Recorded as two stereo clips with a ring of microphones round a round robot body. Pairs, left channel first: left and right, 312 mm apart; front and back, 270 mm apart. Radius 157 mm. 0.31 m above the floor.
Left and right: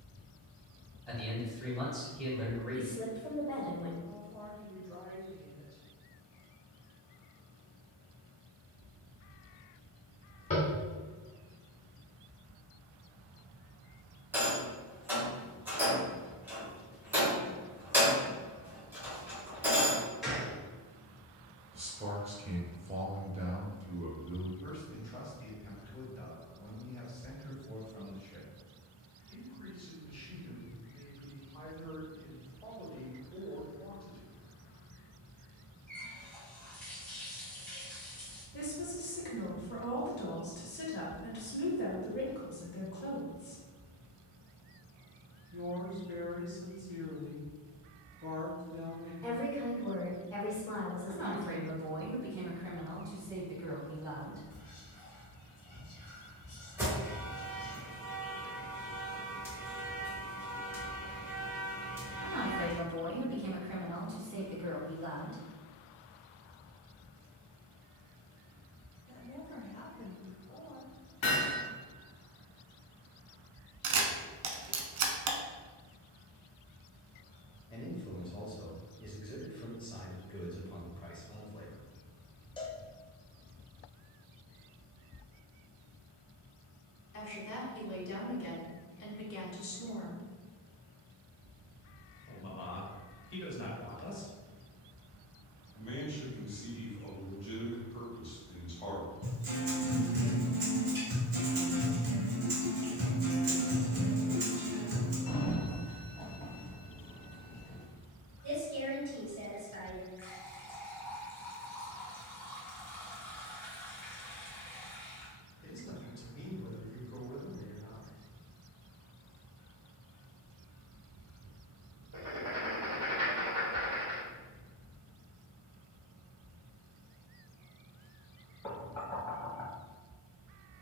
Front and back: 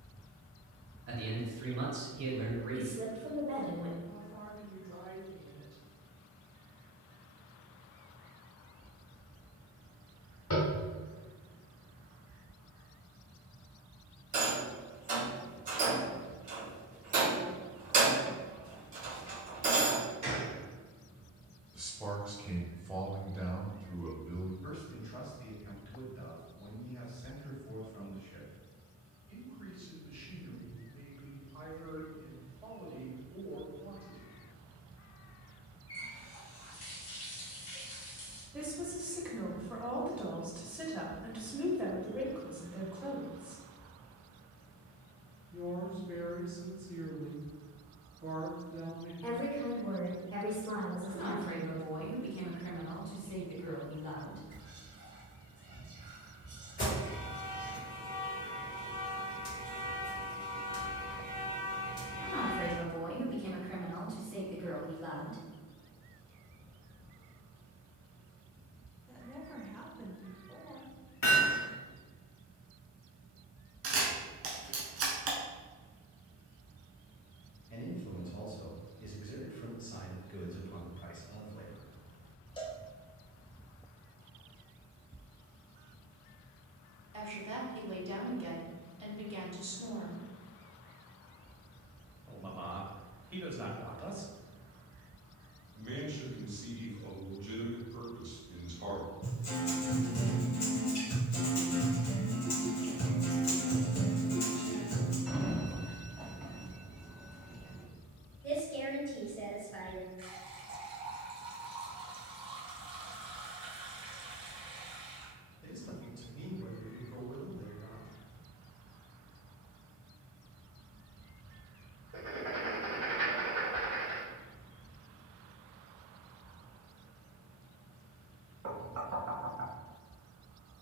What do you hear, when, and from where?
1.1 s a man speaking: straight behind, 1.7 m
2.7 s a woman speaking: 150° left, 1.1 m
4.0 s a woman speaking: 160° left, 1.2 m
10.5 s tapping: 20° left, 1.6 m
14.3 s a rattle: 170° right, 1.0 m
20.2 s a gunshot: straight behind, 1.5 m
21.7 s a man speaking: 100° right, 0.8 m
24.6 s a man speaking: 15° left, 1.9 m
29.3 s a man speaking: 140° left, 1.5 m
35.9 s a running tap: 5° left, 1.3 m
38.5 s a woman speaking: 100° left, 1.2 m
45.5 s a woman speaking: 130° right, 1.5 m
49.2 s a woman speaking: 30° left, 1.5 m
51.1 s a woman speaking: 15° right, 1.7 m
54.5 s whispering: 145° left, 1.3 m
56.8 s an alarm: 15° right, 1.9 m
62.2 s a woman speaking: 95° right, 1.6 m
69.1 s a woman speaking: 80° left, 0.8 m
71.2 s hammering: 40° left, 1.6 m
73.8 s a camera shutter: 125° right, 0.6 m
77.7 s a man speaking: 30° left, 1.1 m
82.6 s a cowbell: 40° left, 0.6 m
87.1 s a woman speaking: 120° left, 1.2 m
92.3 s a man speaking: 100° left, 1.1 m
95.7 s a man speaking: 155° left, 1.3 m
99.2 s a guitar: 35° right, 1.8 m
105.3 s a sliding door: 90° left, 1.1 m
108.4 s a woman speaking: 80° right, 2.0 m
110.2 s a running tap: 160° left, 0.7 m
115.6 s a man speaking: 60° left, 1.7 m
122.1 s writing: 130° right, 1.9 m
128.6 s knocking: 170° left, 1.0 m